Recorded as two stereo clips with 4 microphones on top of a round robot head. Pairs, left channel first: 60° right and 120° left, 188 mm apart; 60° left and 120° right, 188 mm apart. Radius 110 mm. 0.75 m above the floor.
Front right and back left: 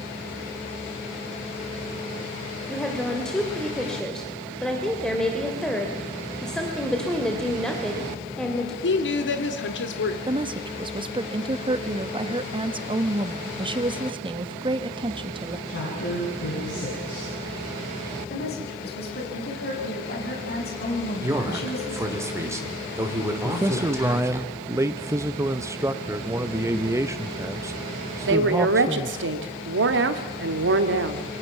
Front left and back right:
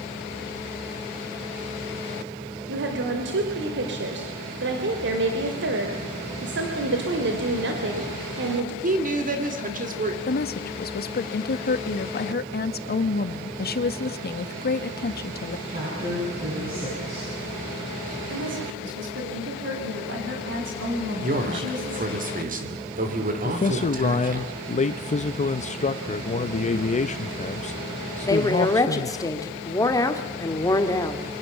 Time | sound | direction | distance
2.7 | a woman speaking | 145° right | 2.5 m
8.8 | a woman speaking | 75° right | 2.5 m
10.3 | a woman speaking | 65° left | 1.4 m
15.7 | a woman speaking | 60° right | 9.5 m
18.3 | a woman speaking | 95° right | 6.5 m
21.2 | a man speaking | 165° right | 3.5 m
23.4 | a man speaking | 55° left | 0.9 m
28.3 | a woman speaking | 130° left | 2 m